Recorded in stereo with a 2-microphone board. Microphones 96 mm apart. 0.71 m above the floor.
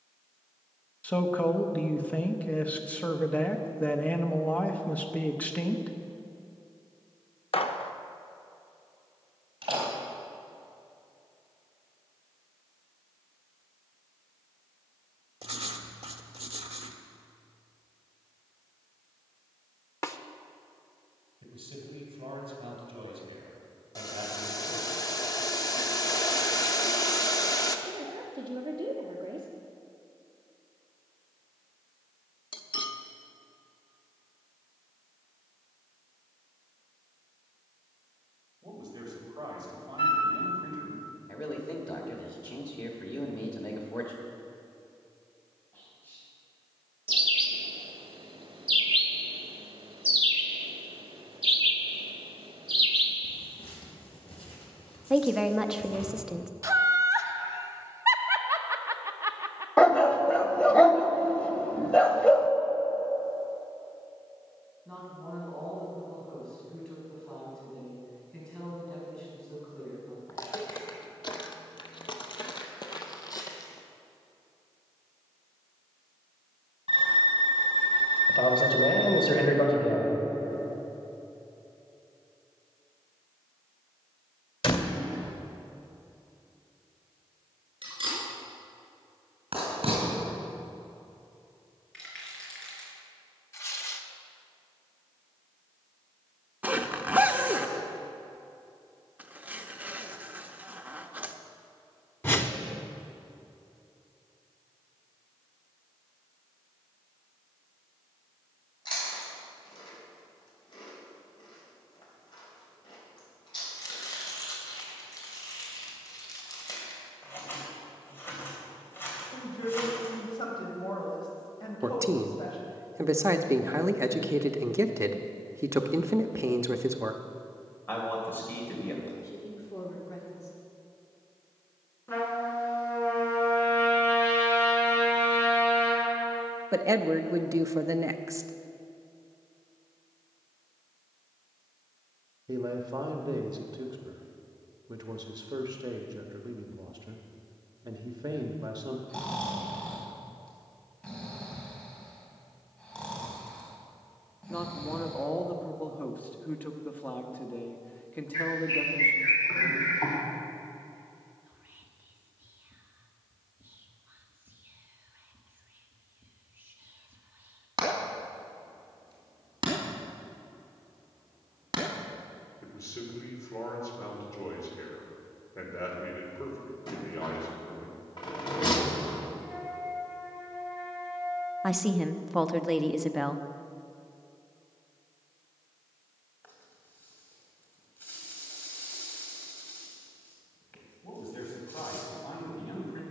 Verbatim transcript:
So cold, do you think, asked Servadac, that animal life must be extinct? It was simply Florence Mountjoy's hair. It had been extinct. What on earth did you ever do to her, Grace? What was their surprise to find that the young printer... I really think, Doctor, there's a chance here for you and me to make a fortune. Thank you very much for your assistance. Not one of all the purple host who took the flag today can tell the definition so clear of that. If I was such a man, Mister Henry Buckingham. Driven to consumptive moralists and fourteen. And besides being highly educated and gifted, he took infinite pains with his work. I want the ski to be a... Chipping forward, Freckles. What Edward would do for the next. He lay five days at Tewksbury, which was his first stage after leaving Gloucester, and he feigned by some... Not one of all the purple host who took the flag today can tell the definition. It was simply Florence Mountjoy's hair, and that made it perfect in the eyes of women. I see him, faltered Lady Isabel. What was their surprise to find that the young prince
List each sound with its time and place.
1.0 s a man speaking: 15° left (ahead or behind), 0.9 m
7.5 s a gunshot: 70° left (ahead or behind), 0.6 m
9.6 s a door slam: 70° right (ahead or behind), 3.5 m
15.4 s writing: 85° right, 0.9 m
20.0 s a snare drum: 30° left (ahead or behind), 0.6 m
21.4 s a man speaking: 70° right (ahead or behind), 3 m
23.9 s boiling: 40° left (ahead or behind), 0.7 m
27.9 s a woman speaking: 55° right (ahead or behind), 1.1 m
32.5 s cutlery clinking: 55° left (ahead or behind), 0.9 m
38.6 s a man speaking: 45° right (ahead or behind), 3 m
40.0 s a flute: 60° left (ahead or behind), 4 m
41.3 s a man speaking: 40° left (ahead or behind), 1.7 m
45.7 s whispering: 20° left (ahead or behind), 5.5 m
47.1 s a bird: 65° right (ahead or behind), 1.1 m
53.2 s tearing paper: 75° left (ahead or behind), 3.5 m
55.1 s a woman speaking: 5° right (ahead or behind), 0.6 m
56.6 s laughter: 30° right (ahead or behind), 0.8 m
59.8 s a dog barking: 10° left (ahead or behind), 1.1 m
64.8 s a man speaking: 10° left (ahead or behind), 5 m
70.3 s footsteps: 35° left (ahead or behind), 1.6 m
76.9 s a violin: 70° right (ahead or behind), 3.5 m
78.3 s a man speaking: 60° left (ahead or behind), 2 m
84.6 s a door slam: 60° left (ahead or behind), 2.0 m
87.8 s cutlery clinking: 60° right (ahead or behind), 5 m
89.5 s writing: 70° right (ahead or behind), 4 m
91.9 s a rattle: 10° left (ahead or behind), 4.5 m
93.5 s tearing paper: 30° left (ahead or behind), 1.0 m
96.6 s a zipper: 15° right (ahead or behind), 0.7 m
102.2 s a whoosh: 25° left (ahead or behind), 0.8 m
108.8 s chewing: 55° left (ahead or behind), 4 m
113.7 s chopping: 40° left (ahead or behind), 3 m
117.2 s scissors: 25° left (ahead or behind), 3 m
119.3 s a woman speaking: 55° left (ahead or behind), 3 m
121.8 s a man speaking: 30° right (ahead or behind), 0.7 m
127.9 s a man speaking: 20° left (ahead or behind), 3 m
129.2 s a woman speaking: 35° left (ahead or behind), 2 m
132.1 s a trumpet: 25° left (ahead or behind), 4.5 m
136.7 s a woman speaking: 30° right (ahead or behind), 0.6 m
142.5 s a man speaking: 45° right (ahead or behind), 0.9 m
149.1 s snoring: 10° left (ahead or behind), 2.5 m
154.5 s a man speaking: 15° left (ahead or behind), 1.0 m
158.3 s a bird: 45° left (ahead or behind), 1.9 m
161.5 s whispering: 20° right (ahead or behind), 1.3 m
167.8 s hammering: 50° right (ahead or behind), 3 m
172.6 s a man speaking: 35° left (ahead or behind), 2.5 m
176.9 s a rattle: 50° left (ahead or behind), 1.7 m
179.4 s a flute: centre (ahead or behind), 3.5 m
181.6 s a woman speaking: centre (ahead or behind), 0.5 m
186.4 s a rattle: 20° left (ahead or behind), 2 m
191.0 s a man speaking: 75° left (ahead or behind), 3 m